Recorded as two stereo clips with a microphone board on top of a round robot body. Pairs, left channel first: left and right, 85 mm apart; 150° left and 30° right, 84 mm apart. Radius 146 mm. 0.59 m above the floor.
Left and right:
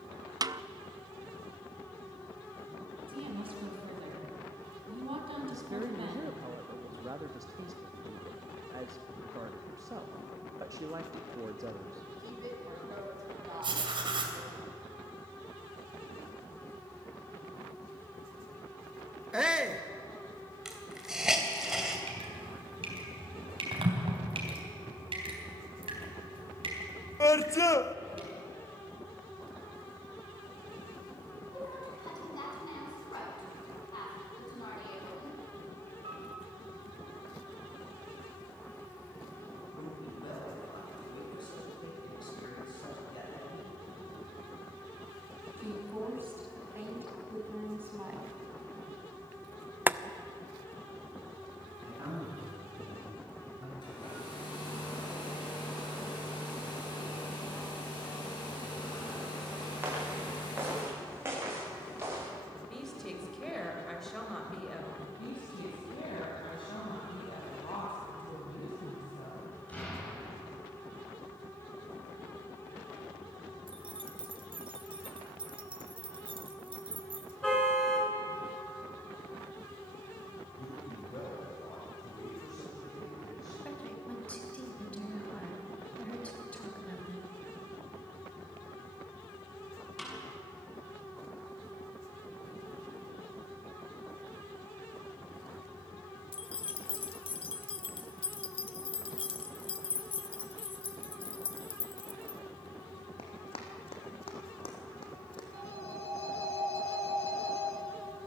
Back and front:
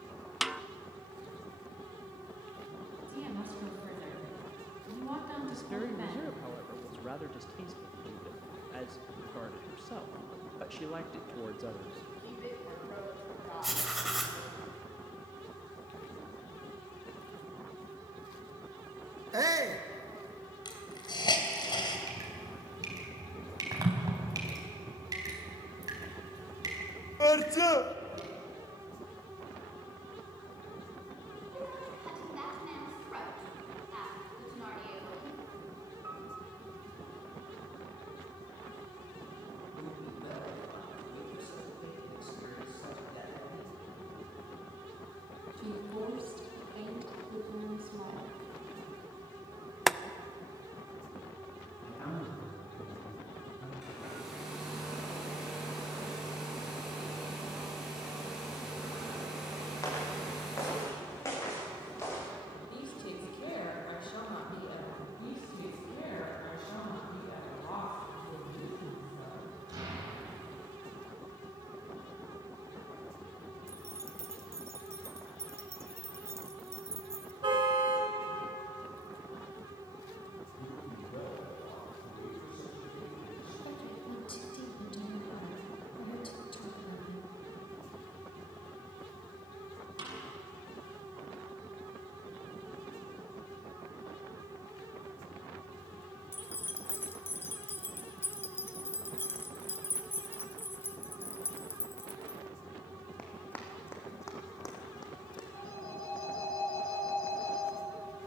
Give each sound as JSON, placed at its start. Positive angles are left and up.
{"t": 0.4, "sound": "a snare drum", "azimuth_deg": -120, "distance_m": 0.7}
{"t": 3.1, "sound": "a woman speaking", "azimuth_deg": -100, "distance_m": 5.5}
{"t": 5.5, "sound": "a woman speaking", "azimuth_deg": -125, "distance_m": 1.0}
{"t": 12.2, "sound": "a woman speaking", "azimuth_deg": -140, "distance_m": 5.0}
{"t": 13.6, "sound": "writing", "azimuth_deg": -115, "distance_m": 2.5}
{"t": 19.3, "sound": "a shout", "azimuth_deg": -15, "distance_m": 1.0}
{"t": 20.6, "sound": "a hiss", "azimuth_deg": -175, "distance_m": 2.5}
{"t": 22.1, "sound": "dripping", "azimuth_deg": -80, "distance_m": 4.0}
{"t": 27.2, "sound": "a scream", "azimuth_deg": 125, "distance_m": 0.7}
{"t": 31.5, "sound": "a woman speaking", "azimuth_deg": 50, "distance_m": 7.0}
{"t": 36.0, "sound": "a piano", "azimuth_deg": -95, "distance_m": 3.5}
{"t": 39.8, "sound": "a man speaking", "azimuth_deg": 120, "distance_m": 8.0}
{"t": 45.6, "sound": "a woman speaking", "azimuth_deg": -25, "distance_m": 5.5}
{"t": 49.9, "sound": "boiling", "azimuth_deg": -120, "distance_m": 0.8}
{"t": 51.8, "sound": "a man speaking", "azimuth_deg": -150, "distance_m": 8.5}
{"t": 53.8, "sound": "a hair dryer", "azimuth_deg": 55, "distance_m": 8.0}
{"t": 59.8, "sound": "footsteps", "azimuth_deg": -155, "distance_m": 7.5}
{"t": 62.5, "sound": "a woman speaking", "azimuth_deg": 175, "distance_m": 3.0}
{"t": 65.0, "sound": "a woman speaking", "azimuth_deg": 110, "distance_m": 4.0}
{"t": 69.7, "sound": "an explosion", "azimuth_deg": 15, "distance_m": 5.5}
{"t": 73.7, "sound": "keys jangling", "azimuth_deg": -85, "distance_m": 1.3}
{"t": 77.4, "sound": "a car horn", "azimuth_deg": 10, "distance_m": 5.5}
{"t": 80.6, "sound": "a man speaking", "azimuth_deg": 135, "distance_m": 4.0}
{"t": 83.6, "sound": "a woman speaking", "azimuth_deg": 165, "distance_m": 4.0}
{"t": 90.0, "sound": "a snare drum", "azimuth_deg": 5, "distance_m": 7.0}
{"t": 96.3, "sound": "keys jangling", "azimuth_deg": 85, "distance_m": 1.1}
{"t": 103.2, "sound": "running footsteps", "azimuth_deg": 75, "distance_m": 2.5}
{"t": 105.5, "sound": "a phone ringing", "azimuth_deg": -145, "distance_m": 6.0}